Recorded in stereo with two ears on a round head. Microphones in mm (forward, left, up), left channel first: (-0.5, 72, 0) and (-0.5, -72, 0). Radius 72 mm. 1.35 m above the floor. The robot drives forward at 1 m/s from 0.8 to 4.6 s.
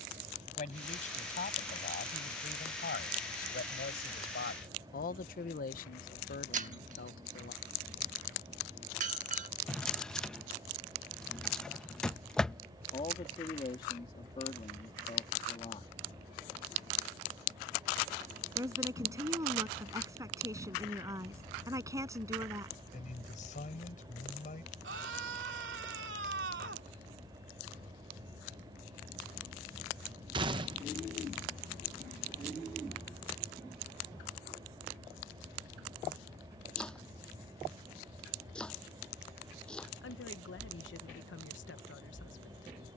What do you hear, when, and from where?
0.6 s a man speaking: 50° left (ahead or behind); by 4.7 s 75° left (ahead or behind)
4.9 s a man speaking: 55° left (ahead or behind)
6.5 s breaking glass: 50° right (ahead or behind)
9.7 s a drawer: 5° left (ahead or behind)
12.9 s a man speaking: 35° left (ahead or behind)
18.6 s a woman speaking: 20° right (ahead or behind)
22.9 s a man speaking: 50° left (ahead or behind)
24.8 s a scream: 80° right
30.3 s a gunshot: 30° right (ahead or behind)
36.8 s chopping: 5° left (ahead or behind)
40.0 s a woman speaking: 85° left